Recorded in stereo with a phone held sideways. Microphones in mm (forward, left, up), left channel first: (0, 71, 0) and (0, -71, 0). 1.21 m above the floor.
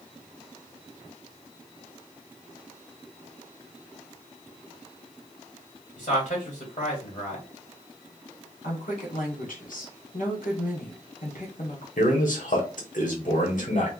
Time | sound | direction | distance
6.0 | a man speaking | 60° left (ahead or behind) | 1.6 m
8.6 | a woman speaking | 75° left (ahead or behind) | 1.5 m
12.0 | a man speaking | 65° left (ahead or behind) | 1.4 m